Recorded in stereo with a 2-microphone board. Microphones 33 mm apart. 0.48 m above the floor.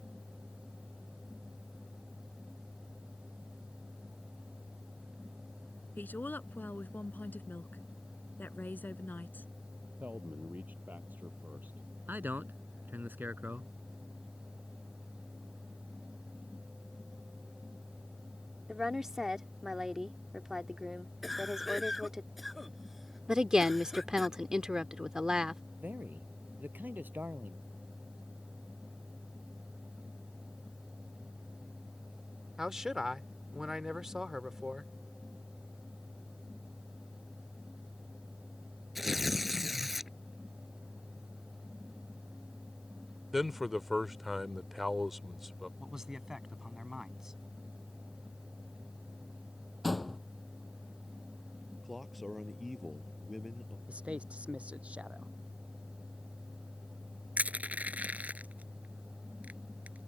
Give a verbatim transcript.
Heat all up well with one pint of milk. Let raise overnight. Feldman reached Baxter first. I don't, returned the Scarecrow. The runner said, my lady, replied the groom, that his orders were to... But again Mister Pendleton interrupted with a laugh. Very. The kindest darling. How should I, when I never saw her before? Then for the first time the talisman spoke. What was the effect upon their minds? Clocks are an evil, women of... The space dismissed its shadow.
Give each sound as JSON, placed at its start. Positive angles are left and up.
{"t": 6.0, "sound": "a woman speaking", "side_deg": 75}
{"t": 10.0, "sound": "a man speaking", "side_deg": -60}
{"t": 12.1, "sound": "a man speaking", "side_deg": -80}
{"t": 18.7, "sound": "a woman speaking", "side_deg": -15}
{"t": 21.2, "sound": "a cough", "side_deg": -10}
{"t": 23.3, "sound": "a woman speaking", "side_deg": -20}
{"t": 25.8, "sound": "a man speaking", "side_deg": -75}
{"t": 32.6, "sound": "a man speaking", "side_deg": -20}
{"t": 39.0, "sound": "tearing paper", "side_deg": -5}
{"t": 43.3, "sound": "a man speaking", "side_deg": -5}
{"t": 45.8, "sound": "a man speaking", "side_deg": -20}
{"t": 49.8, "sound": "a door slam", "side_deg": 0}
{"t": 51.8, "sound": "a man speaking", "side_deg": 5}
{"t": 53.9, "sound": "a man speaking", "side_deg": -35}
{"t": 57.4, "sound": "crushing", "side_deg": -45}